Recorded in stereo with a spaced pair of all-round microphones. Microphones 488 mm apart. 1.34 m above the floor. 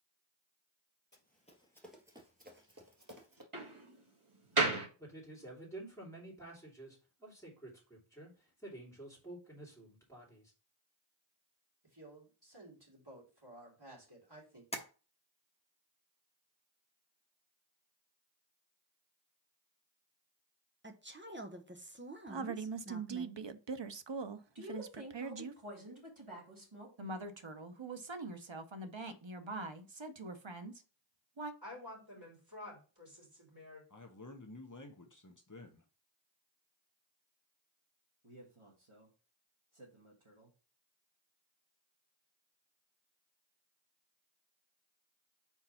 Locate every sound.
1.1 s running footsteps: 20° left (ahead or behind), 1.9 m; by 3.4 s 45° right (ahead or behind), 1.9 m
3.5 s a door slam: 85° right, 1.4 m
5.0 s a man speaking: 5° left (ahead or behind), 3 m
11.8 s a man speaking: 55° right (ahead or behind), 3.5 m
14.7 s tapping: 10° left (ahead or behind), 0.9 m
20.8 s a woman speaking: 25° right (ahead or behind), 0.9 m
22.3 s a woman speaking: 60° right (ahead or behind), 0.6 m
24.6 s a woman speaking: 75° right (ahead or behind), 3 m
27.0 s a woman speaking: 65° right (ahead or behind), 0.9 m
31.6 s a woman speaking: 55° right (ahead or behind), 3.5 m
33.9 s a man speaking: 40° left (ahead or behind), 0.9 m
38.2 s a man speaking: 85° right, 1.6 m